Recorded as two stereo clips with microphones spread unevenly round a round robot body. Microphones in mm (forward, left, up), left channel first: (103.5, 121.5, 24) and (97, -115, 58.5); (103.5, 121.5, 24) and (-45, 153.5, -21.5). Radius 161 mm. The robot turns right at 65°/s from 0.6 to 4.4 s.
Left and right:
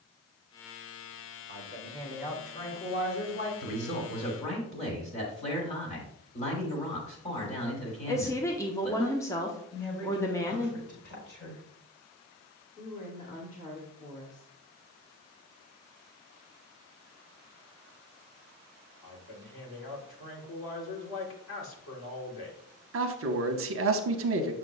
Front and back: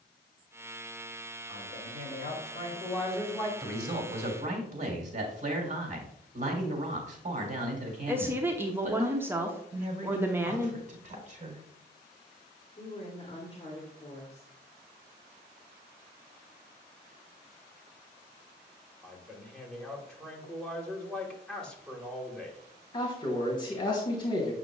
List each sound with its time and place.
1.5 s a man speaking: 50° right, 3 m; by 3.5 s 80° left, 3 m
3.6 s a man speaking: 95° left, 2.5 m; by 9.1 s 150° left, 2.5 m
8.1 s a woman speaking: 140° left, 0.7 m
9.7 s a woman speaking: 130° left, 4 m
12.8 s a woman speaking: 45° left, 1.9 m
19.0 s a man speaking: 80° left, 2.5 m
22.9 s a man speaking: 90° right, 1.0 m